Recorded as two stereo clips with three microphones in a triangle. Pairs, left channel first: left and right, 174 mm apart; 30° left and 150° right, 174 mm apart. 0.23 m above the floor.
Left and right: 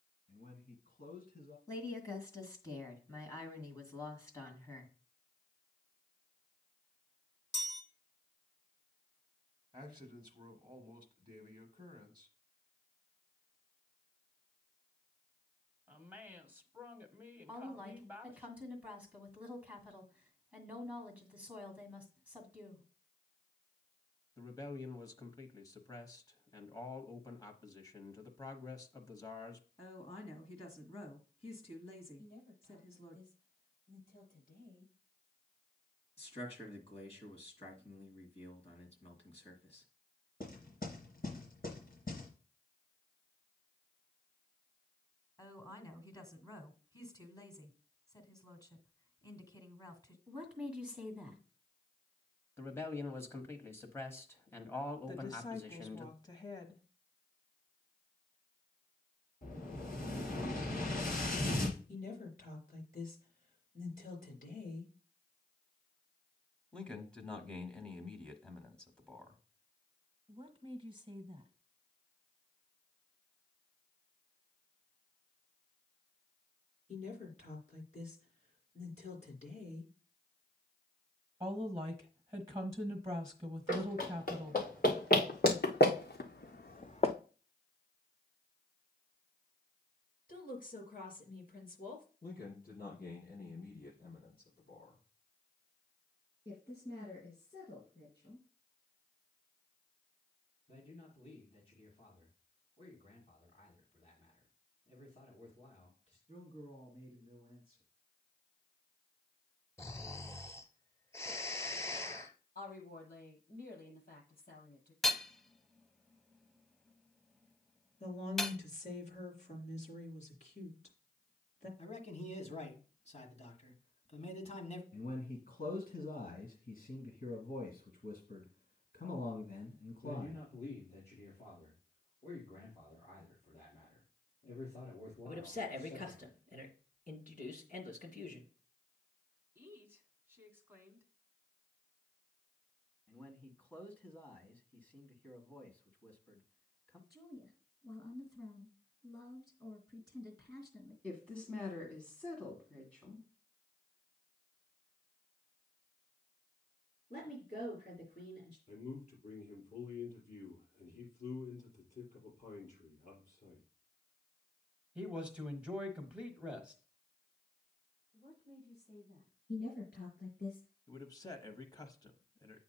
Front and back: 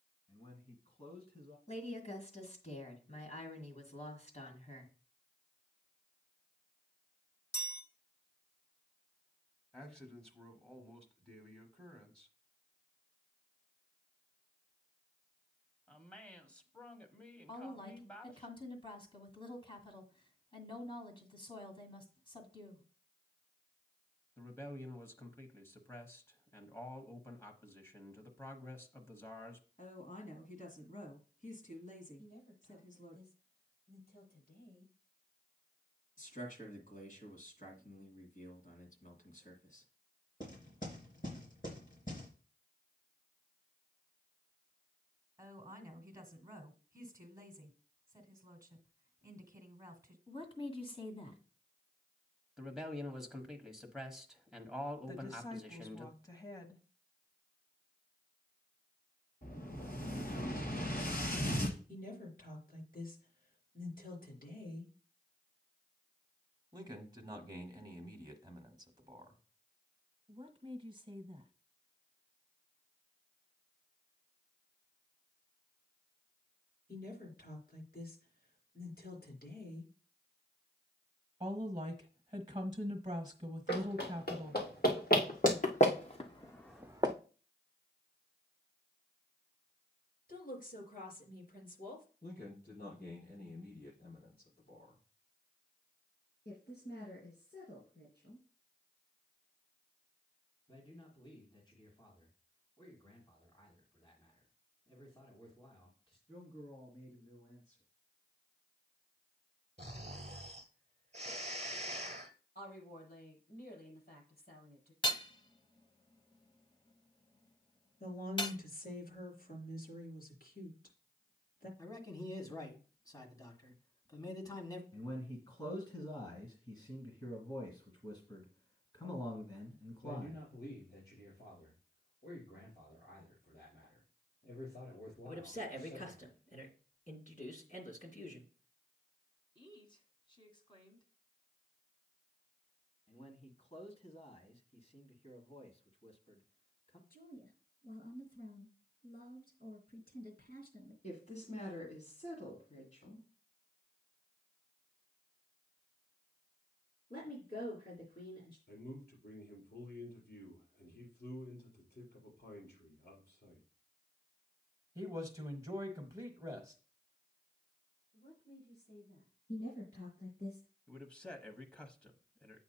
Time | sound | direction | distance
0.3 | a man speaking | 75° left | 2.5 m
1.7 | a woman speaking | 30° left | 2 m
7.5 | a chime | 40° left | 4.5 m
9.7 | a man speaking | 50° right | 1.2 m
15.9 | a woman speaking | 35° right | 1.0 m
17.5 | a woman speaking | 15° right | 2 m
24.4 | a man speaking | 75° left | 1.0 m
29.8 | a woman speaking | 50° left | 2 m
32.2 | a woman speaking | 55° left | 5 m
36.2 | a man speaking | 45° left | 2 m
40.4 | knocking | 65° left | 3 m
45.4 | a woman speaking | 150° left | 1.6 m
50.3 | a woman speaking | 10° right | 2.0 m
52.6 | a man speaking | 130° left | 1.0 m
55.1 | a woman speaking | 65° left | 1.2 m
59.4 | an explosion | 55° left | 2.0 m
61.9 | a woman speaking | 55° left | 3.5 m
66.7 | a man speaking | 170° left | 1.1 m
70.3 | a woman speaking | 120° right | 1.1 m
76.9 | a woman speaking | 45° left | 4 m
81.4 | a woman speaking | 130° right | 1.2 m
83.7 | running footsteps | 50° left | 4 m
90.3 | a woman speaking | 60° left | 3.5 m
92.2 | a man speaking | 60° left | 5.5 m
96.5 | a woman speaking | 35° left | 3.5 m
100.7 | a man speaking | 75° left | 2.0 m
106.3 | a man speaking | 50° left | 2.5 m
109.8 | snoring | 165° left | 1.1 m
112.5 | a woman speaking | 60° left | 5 m
115.0 | hammering | 5° left | 0.5 m
118.0 | a woman speaking | 50° left | 3 m
121.8 | a man speaking | 85° left | 1.6 m
124.9 | a man speaking | 90° left | 1.9 m
130.0 | a man speaking | 45° left | 3.5 m
135.2 | a man speaking | 65° left | 2.5 m
139.6 | a woman speaking | 20° right | 1.9 m
143.1 | a man speaking | 15° left | 1.6 m
147.1 | a woman speaking | 30° left | 3 m
151.0 | a woman speaking | 10° left | 1.7 m
157.1 | a woman speaking | 55° left | 3.5 m
158.7 | a man speaking | 45° left | 4 m
164.9 | a man speaking | 160° right | 1.3 m
168.1 | a woman speaking | 45° left | 5 m
169.5 | a woman speaking | 70° left | 4.5 m
170.9 | a man speaking | 100° left | 1.0 m